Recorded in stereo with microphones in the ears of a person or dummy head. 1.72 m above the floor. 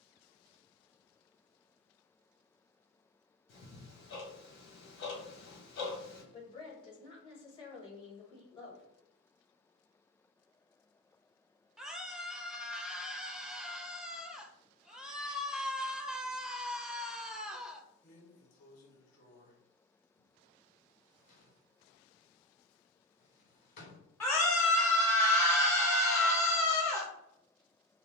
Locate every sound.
3.5 s ticking: 70° left (ahead or behind), 1.9 m
6.3 s a woman speaking: 30° left (ahead or behind), 1.7 m
11.8 s a scream: centre (ahead or behind), 0.5 m
18.0 s a drawer: 60° left (ahead or behind), 1.6 m
24.2 s a scream: 5° left (ahead or behind), 0.9 m